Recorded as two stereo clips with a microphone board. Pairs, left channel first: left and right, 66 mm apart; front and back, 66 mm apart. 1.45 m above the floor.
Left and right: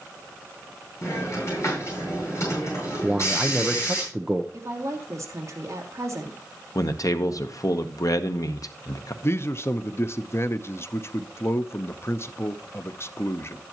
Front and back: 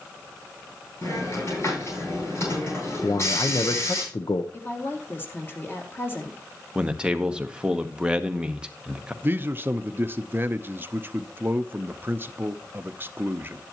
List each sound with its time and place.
1.0 s a hiss: 45° left, 9 m
3.0 s a man speaking: 15° right, 0.7 m
4.5 s a woman speaking: 50° right, 2 m
6.8 s a man speaking: 110° left, 0.9 m
9.2 s a man speaking: 130° left, 0.7 m